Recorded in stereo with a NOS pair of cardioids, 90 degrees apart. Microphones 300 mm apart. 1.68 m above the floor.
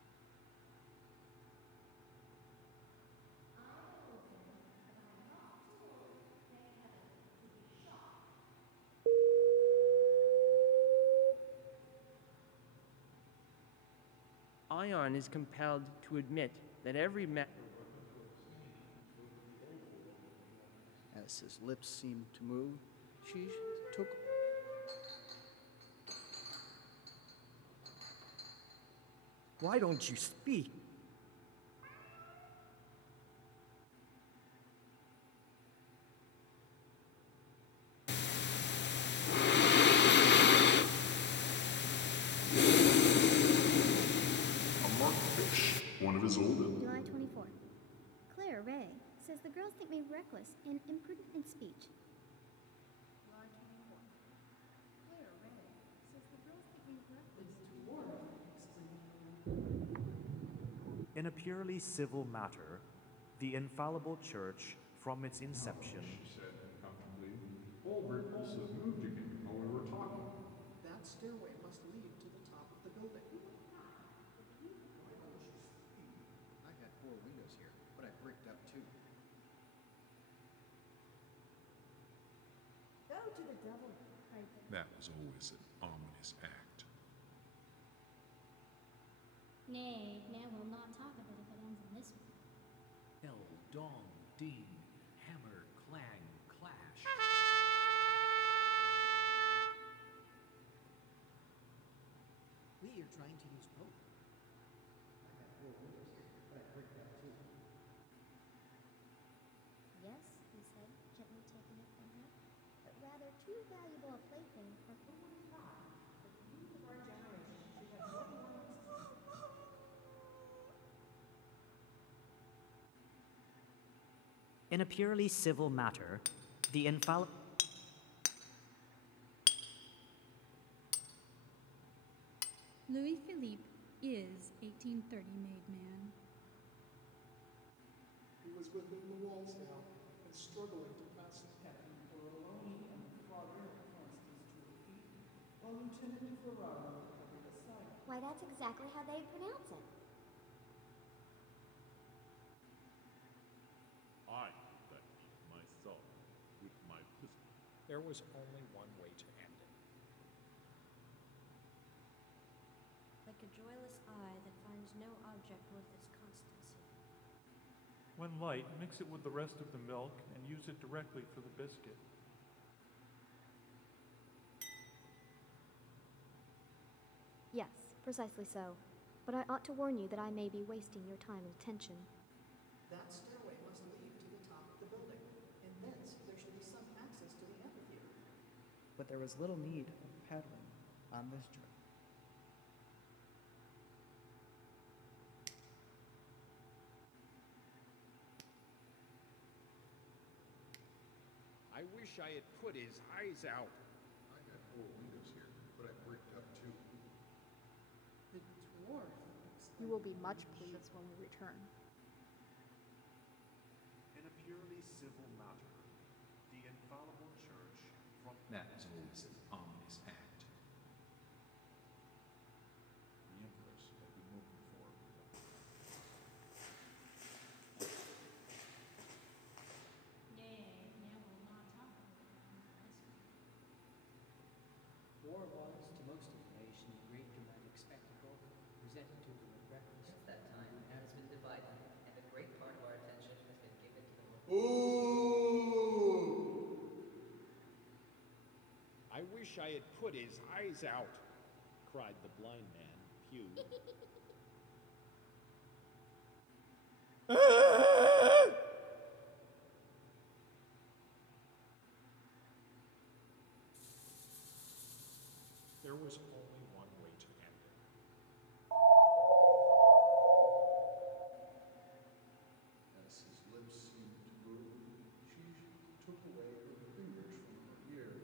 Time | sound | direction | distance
3.5 | a woman speaking | 35° right | 8 m
9.1 | an alarm | 55° right | 0.5 m
14.7 | a man speaking | 45° left | 0.5 m
17.6 | a man speaking | 50° left | 5.5 m
21.1 | a man speaking | 60° left | 0.5 m
23.1 | a flute | 55° left | 7.5 m
24.9 | a clink | 20° right | 3.5 m
29.6 | a man speaking | 50° right | 0.5 m
31.8 | a cat meowing | 40° right | 6.5 m
38.1 | breathing | 40° left | 0.8 m
44.8 | a man speaking | 60° left | 3 m
46.8 | a woman speaking | 35° right | 0.7 m
53.2 | a woman speaking | 60° left | 3 m
57.4 | a woman speaking | 50° left | 6 m
59.5 | a splash | 35° right | 0.5 m
61.1 | a man speaking | 10° left | 0.9 m
65.3 | a man speaking | 70° left | 4.5 m
70.8 | a woman speaking | 45° right | 4 m
73.3 | a woman speaking | 45° left | 4.5 m
75.0 | a man speaking | 65° right | 7 m
76.6 | a man speaking | 60° left | 2 m
83.1 | a woman speaking | 70° left | 1.6 m
84.7 | a man speaking | 45° right | 0.9 m
89.7 | a woman speaking | 20° right | 3 m
93.2 | a man speaking | 45° left | 1.5 m
97.0 | a trumpet | 45° right | 0.8 m
102.8 | a man speaking | 55° left | 1.4 m
105.2 | a man speaking | 35° right | 5 m
109.9 | a woman speaking | 10° left | 2.0 m
115.1 | a woman speaking | 10° left | 6.5 m
117.8 | crying | 60° right | 1.4 m
124.7 | a man speaking | 70° left | 0.6 m
126.2 | hammering | 50° left | 0.9 m
132.9 | a woman speaking | 30° right | 0.6 m
138.4 | a woman speaking | 25° right | 4 m
141.6 | a woman speaking | 25° left | 10 m
148.1 | a woman speaking | 15° right | 1.9 m
154.3 | a man speaking | 45° right | 0.9 m
157.9 | a man speaking | 40° left | 0.9 m
163.3 | a woman speaking | straight ahead | 2.5 m
168.2 | a man speaking | 5° left | 1.5 m
174.6 | a clink | 45° right | 4 m
177.5 | a woman speaking | 5° right | 0.6 m
182.9 | a woman speaking | 65° right | 6 m
189.0 | a man speaking | 25° left | 1.3 m
195.5 | a finger snap | 50° right | 1.0 m
201.7 | a man speaking | 35° left | 0.9 m
204.3 | a man speaking | 65° left | 4.5 m
208.3 | a woman speaking | 45° right | 3 m
209.8 | a woman speaking | 10° left | 0.6 m
214.1 | a man speaking | 5° left | 3.5 m
218.5 | a man speaking | 5° left | 3 m
223.3 | a man speaking | 15° right | 3 m
225.3 | footsteps | 25° left | 5.5 m
230.3 | a woman speaking | 5° left | 9.5 m
235.2 | a man speaking | 30° left | 4 m
240.1 | a man speaking | 40° right | 7 m
244.5 | a shout | 20° right | 6.5 m
249.1 | a man speaking | 25° left | 1.1 m
253.6 | a giggle | 55° left | 0.8 m
257.3 | a scream | 15° right | 0.8 m
263.7 | a rattle | 20° left | 6.5 m
265.8 | a man speaking | 60° right | 1.8 m
268.7 | a siren | 70° right | 2.5 m
272.9 | a man speaking | 60° right | 7.5 m